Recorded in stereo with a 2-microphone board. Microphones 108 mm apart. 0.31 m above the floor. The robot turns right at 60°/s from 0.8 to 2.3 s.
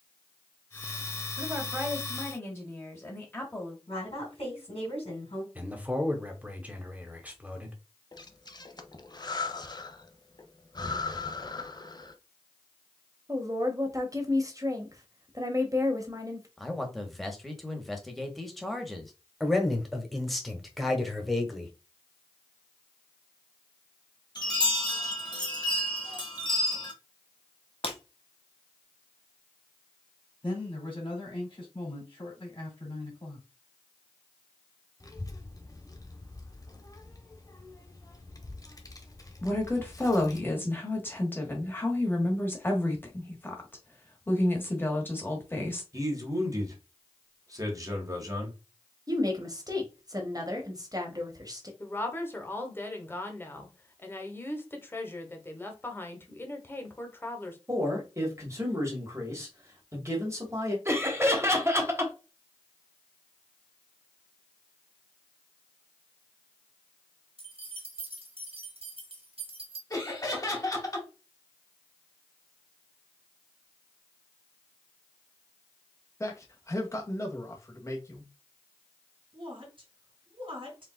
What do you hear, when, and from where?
1.4 s a woman speaking: 25° right, 1.3 m; by 3.8 s 30° left, 1.3 m
3.9 s a woman speaking: 60° left (ahead or behind), 2.5 m
5.5 s a man speaking: 15° right (ahead or behind), 1.0 m
8.1 s breathing: 40° left (ahead or behind), 0.6 m
13.3 s a woman speaking: 30° right (ahead or behind), 1.0 m
16.6 s a man speaking: centre (ahead or behind), 1.1 m
19.4 s a man speaking: centre (ahead or behind), 1.1 m
24.4 s a chime: 40° left (ahead or behind), 2 m
27.8 s breaking glass: 60° left (ahead or behind), 1.2 m
30.4 s a man speaking: 50° left (ahead or behind), 3 m
35.0 s a child speaking: 35° left (ahead or behind), 1.0 m
39.4 s a woman speaking: 20° left (ahead or behind), 1.4 m
45.9 s a man speaking: 30° right (ahead or behind), 1.4 m
49.1 s a woman speaking: 35° right (ahead or behind), 1.1 m
51.8 s a woman speaking: 20° left (ahead or behind), 1.0 m
57.7 s a man speaking: 25° right (ahead or behind), 1.7 m
60.9 s laughter: 25° right (ahead or behind), 1.0 m
67.4 s keys jangling: 60° right (ahead or behind), 1.8 m
69.9 s laughter: 35° left (ahead or behind), 1.7 m
76.2 s a man speaking: 25° left (ahead or behind), 1.1 m
79.3 s a woman speaking: 55° right (ahead or behind), 2.5 m